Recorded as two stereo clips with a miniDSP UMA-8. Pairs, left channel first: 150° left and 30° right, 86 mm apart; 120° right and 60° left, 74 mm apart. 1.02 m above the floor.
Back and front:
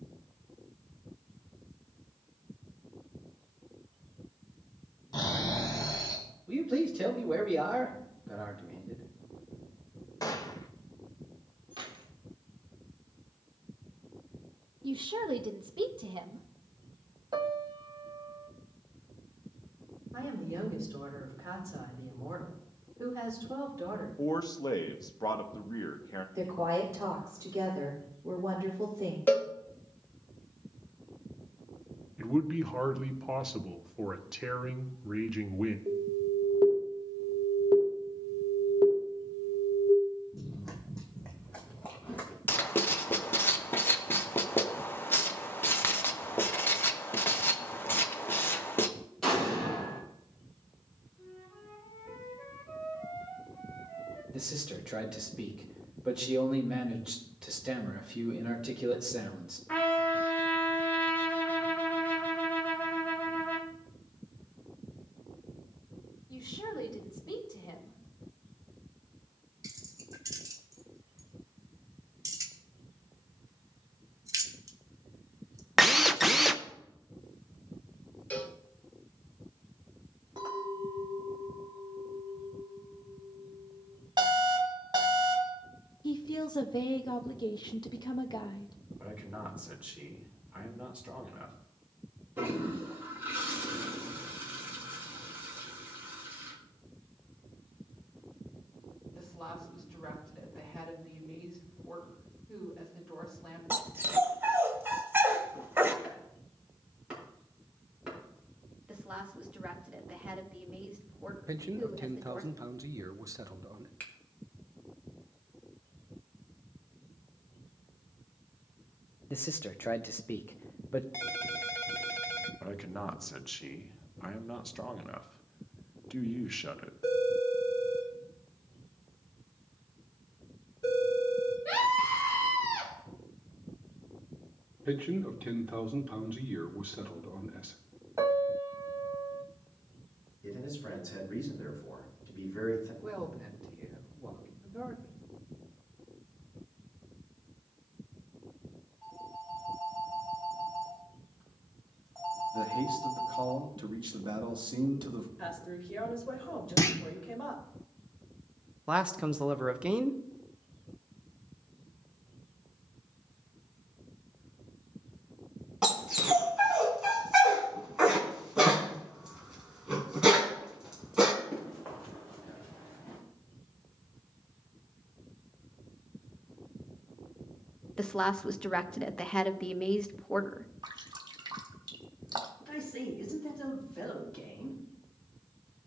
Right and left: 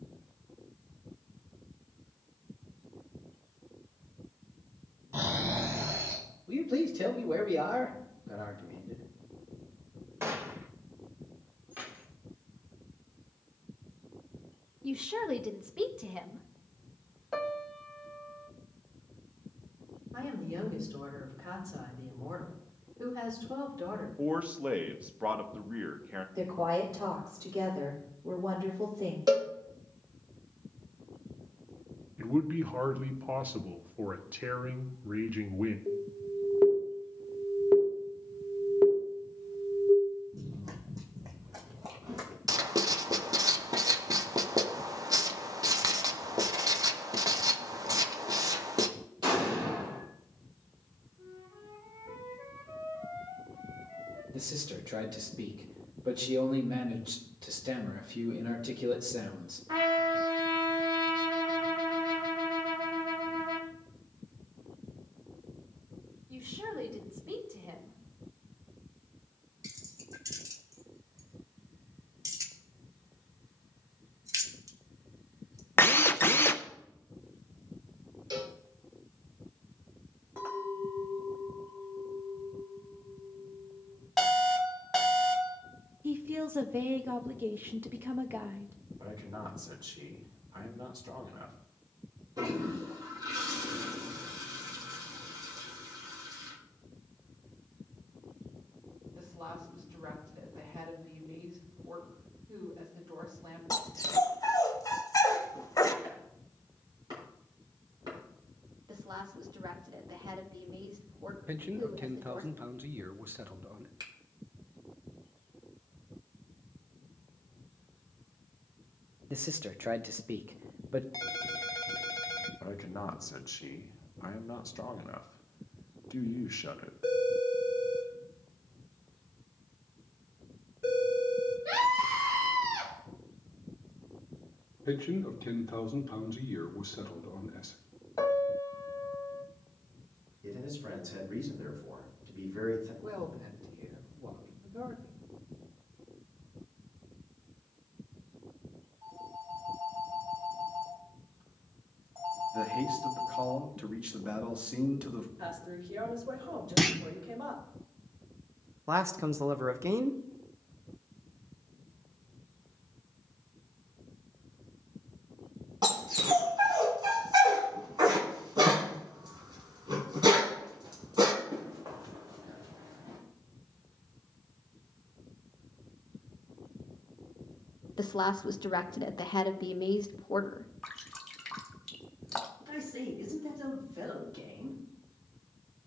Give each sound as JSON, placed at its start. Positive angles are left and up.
{"t": 5.1, "sound": "snoring", "azimuth_deg": 105, "distance_m": 3.0}
{"t": 6.5, "sound": "a man speaking", "azimuth_deg": 45, "distance_m": 4.0}
{"t": 10.2, "sound": "a gunshot", "azimuth_deg": 110, "distance_m": 0.9}
{"t": 11.7, "sound": "keys jangling", "azimuth_deg": -5, "distance_m": 1.5}
{"t": 14.8, "sound": "a woman speaking", "azimuth_deg": -15, "distance_m": 0.9}
{"t": 17.3, "sound": "a piano", "azimuth_deg": -30, "distance_m": 0.8}
{"t": 20.1, "sound": "a woman speaking", "azimuth_deg": 25, "distance_m": 3.5}
{"t": 24.2, "sound": "a man speaking", "azimuth_deg": 125, "distance_m": 1.0}
{"t": 26.4, "sound": "a woman speaking", "azimuth_deg": 25, "distance_m": 3.0}
{"t": 29.3, "sound": "a cowbell", "azimuth_deg": 85, "distance_m": 1.7}
{"t": 32.2, "sound": "a man speaking", "azimuth_deg": 45, "distance_m": 0.8}
{"t": 35.9, "sound": "an alarm", "azimuth_deg": -10, "distance_m": 2.0}
{"t": 40.3, "sound": "running footsteps", "azimuth_deg": 60, "distance_m": 1.6}
{"t": 42.5, "sound": "writing", "azimuth_deg": 90, "distance_m": 0.6}
{"t": 49.2, "sound": "an explosion", "azimuth_deg": 70, "distance_m": 6.0}
{"t": 51.2, "sound": "a flute", "azimuth_deg": 75, "distance_m": 4.0}
{"t": 54.3, "sound": "a man speaking", "azimuth_deg": 50, "distance_m": 3.0}
{"t": 59.7, "sound": "a trumpet", "azimuth_deg": 75, "distance_m": 1.2}
{"t": 66.3, "sound": "a woman speaking", "azimuth_deg": 110, "distance_m": 2.0}
{"t": 69.6, "sound": "keys jangling", "azimuth_deg": 20, "distance_m": 1.1}
{"t": 75.8, "sound": "a drill", "azimuth_deg": -115, "distance_m": 0.5}
{"t": 78.3, "sound": "a cowbell", "azimuth_deg": 80, "distance_m": 1.1}
{"t": 80.4, "sound": "a clink", "azimuth_deg": 0, "distance_m": 2.0}
{"t": 84.2, "sound": "an alarm", "azimuth_deg": -30, "distance_m": 2.5}
{"t": 86.0, "sound": "a woman speaking", "azimuth_deg": 120, "distance_m": 1.0}
{"t": 89.0, "sound": "a man speaking", "azimuth_deg": 45, "distance_m": 2.5}
{"t": 92.4, "sound": "a toilet flushing", "azimuth_deg": 35, "distance_m": 1.9}
{"t": 99.2, "sound": "a woman speaking", "azimuth_deg": 65, "distance_m": 5.5}
{"t": 103.7, "sound": "a dog barking", "azimuth_deg": -95, "distance_m": 1.1}
{"t": 106.0, "sound": "chopping", "azimuth_deg": 50, "distance_m": 4.5}
{"t": 108.9, "sound": "a woman speaking", "azimuth_deg": 45, "distance_m": 1.6}
{"t": 111.5, "sound": "a man speaking", "azimuth_deg": 10, "distance_m": 0.7}
{"t": 114.0, "sound": "a finger snap", "azimuth_deg": 80, "distance_m": 1.6}
{"t": 119.3, "sound": "a man speaking", "azimuth_deg": 100, "distance_m": 0.6}
{"t": 121.1, "sound": "a ringtone", "azimuth_deg": -150, "distance_m": 0.7}
{"t": 122.6, "sound": "a man speaking", "azimuth_deg": -125, "distance_m": 0.9}
{"t": 127.0, "sound": "a phone ringing", "azimuth_deg": 115, "distance_m": 2.5}
{"t": 131.7, "sound": "a scream", "azimuth_deg": 85, "distance_m": 4.0}
{"t": 134.8, "sound": "a man speaking", "azimuth_deg": -100, "distance_m": 1.0}
{"t": 138.2, "sound": "a piano", "azimuth_deg": -85, "distance_m": 1.1}
{"t": 140.4, "sound": "a man speaking", "azimuth_deg": 95, "distance_m": 5.0}
{"t": 143.0, "sound": "a man speaking", "azimuth_deg": 50, "distance_m": 2.0}
{"t": 149.0, "sound": "a phone ringing", "azimuth_deg": 65, "distance_m": 5.0}
{"t": 152.5, "sound": "a man speaking", "azimuth_deg": -15, "distance_m": 1.6}
{"t": 155.4, "sound": "a woman speaking", "azimuth_deg": 70, "distance_m": 3.5}
{"t": 156.8, "sound": "a clunk", "azimuth_deg": 150, "distance_m": 0.7}
{"t": 158.9, "sound": "a man speaking", "azimuth_deg": 40, "distance_m": 0.6}
{"t": 165.8, "sound": "a dog barking", "azimuth_deg": 50, "distance_m": 2.5}
{"t": 171.5, "sound": "running footsteps", "azimuth_deg": 65, "distance_m": 6.5}
{"t": 178.0, "sound": "a woman speaking", "azimuth_deg": -130, "distance_m": 0.7}
{"t": 180.8, "sound": "dripping", "azimuth_deg": -35, "distance_m": 1.4}
{"t": 182.6, "sound": "a man speaking", "azimuth_deg": 70, "distance_m": 6.0}